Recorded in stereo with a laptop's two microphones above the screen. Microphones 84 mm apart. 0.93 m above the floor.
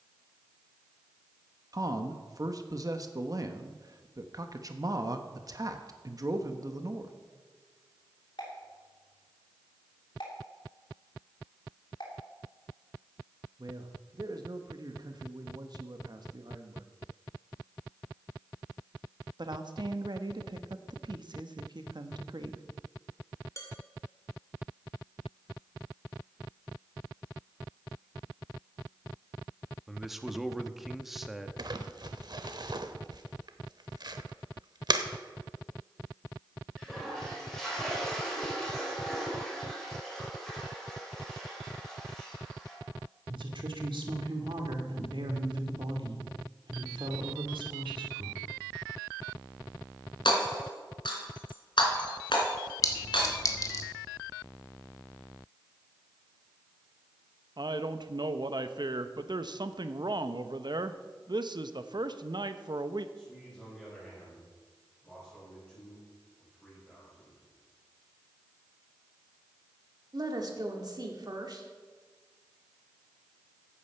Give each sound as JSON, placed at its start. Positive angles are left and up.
{"t": 1.7, "sound": "a man speaking", "side_deg": -45, "distance_m": 1.2}
{"t": 8.4, "sound": "a pop", "side_deg": 60, "distance_m": 2.5}
{"t": 13.6, "sound": "a man speaking", "side_deg": -55, "distance_m": 1.3}
{"t": 19.4, "sound": "a woman speaking", "side_deg": -60, "distance_m": 1.0}
{"t": 23.6, "sound": "dishes clattering", "side_deg": 35, "distance_m": 2.0}
{"t": 29.9, "sound": "a man speaking", "side_deg": -5, "distance_m": 1.3}
{"t": 31.6, "sound": "crumpling", "side_deg": -55, "distance_m": 1.0}
{"t": 36.8, "sound": "a toilet flushing", "side_deg": 5, "distance_m": 4.0}
{"t": 43.3, "sound": "a woman speaking", "side_deg": -70, "distance_m": 2.0}
{"t": 50.2, "sound": "hammering", "side_deg": 65, "distance_m": 3.0}
{"t": 52.8, "sound": "a clink", "side_deg": 40, "distance_m": 1.6}
{"t": 57.6, "sound": "a man speaking", "side_deg": -60, "distance_m": 0.8}
{"t": 63.1, "sound": "a man speaking", "side_deg": 5, "distance_m": 5.5}
{"t": 70.1, "sound": "a woman speaking", "side_deg": -50, "distance_m": 2.0}